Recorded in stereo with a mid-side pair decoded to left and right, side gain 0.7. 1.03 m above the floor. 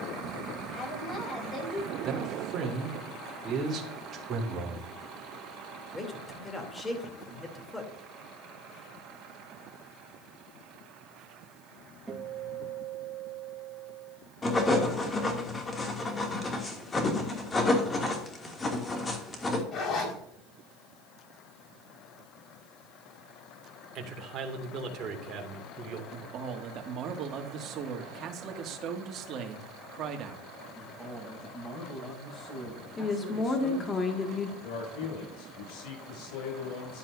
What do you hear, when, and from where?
0.7 s a woman speaking: 20° left, 7.5 m
2.0 s a man speaking: 40° right, 3.5 m
5.9 s a man speaking: 10° left, 3 m
12.1 s a guitar: 15° right, 3.5 m
14.4 s writing: 20° left, 2.5 m
19.7 s a zipper: 40° left, 5 m
23.9 s a man speaking: 45° right, 2.5 m
26.1 s a man speaking: 50° right, 2 m
30.8 s a man speaking: 10° left, 7.5 m
33.0 s a woman speaking: 25° left, 2.0 m
34.6 s a man speaking: 70° left, 7.5 m